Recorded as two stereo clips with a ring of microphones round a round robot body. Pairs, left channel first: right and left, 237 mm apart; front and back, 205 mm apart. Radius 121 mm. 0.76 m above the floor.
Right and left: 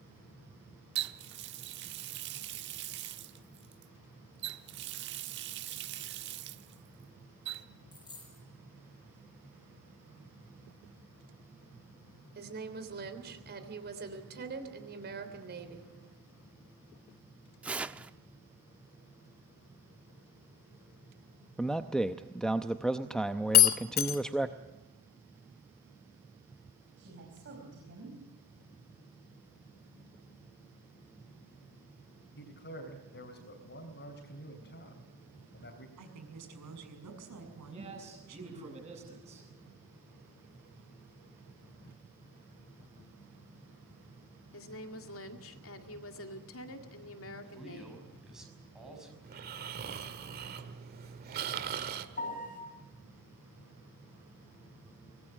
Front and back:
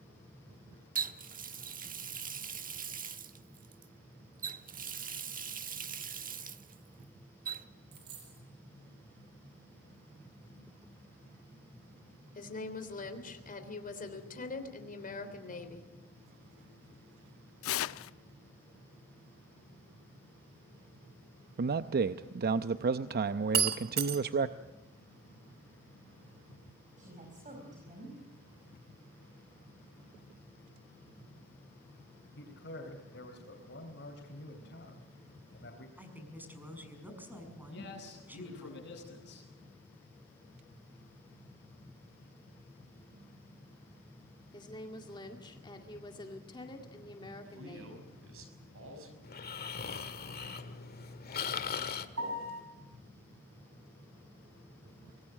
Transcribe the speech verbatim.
His name was Lynch, and he was a lieutenant in the American Navy. From that date down to the present time, we have a continuous record. She had spoken to him. He declared there was but one large canoe in town, and that we... I think Mister Rozier looks like one. Yes, even from a distance. His name was Lynch, and he was a lieutenant in the American Navy. Is also...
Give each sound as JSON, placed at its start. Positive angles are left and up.
{"t": 0.9, "sound": "a running tap", "azimuth_deg": 135, "distance_m": 1.0}
{"t": 7.9, "sound": "a dropped coin", "azimuth_deg": -160, "distance_m": 7.5}
{"t": 12.3, "sound": "a woman speaking", "azimuth_deg": 45, "distance_m": 3.5}
{"t": 17.6, "sound": "tearing paper", "azimuth_deg": 5, "distance_m": 0.6}
{"t": 21.6, "sound": "a man speaking", "azimuth_deg": -175, "distance_m": 0.6}
{"t": 23.5, "sound": "breaking glass", "azimuth_deg": -135, "distance_m": 1.0}
{"t": 27.0, "sound": "a woman speaking", "azimuth_deg": 130, "distance_m": 5.5}
{"t": 32.4, "sound": "a man speaking", "azimuth_deg": -45, "distance_m": 3.5}
{"t": 36.0, "sound": "a woman speaking", "azimuth_deg": 100, "distance_m": 6.0}
{"t": 37.7, "sound": "a man speaking", "azimuth_deg": 30, "distance_m": 8.5}
{"t": 44.5, "sound": "a woman speaking", "azimuth_deg": -70, "distance_m": 2.0}
{"t": 47.5, "sound": "a man speaking", "azimuth_deg": 180, "distance_m": 5.5}
{"t": 49.2, "sound": "snoring", "azimuth_deg": 40, "distance_m": 1.6}
{"t": 52.2, "sound": "a piano", "azimuth_deg": -145, "distance_m": 5.5}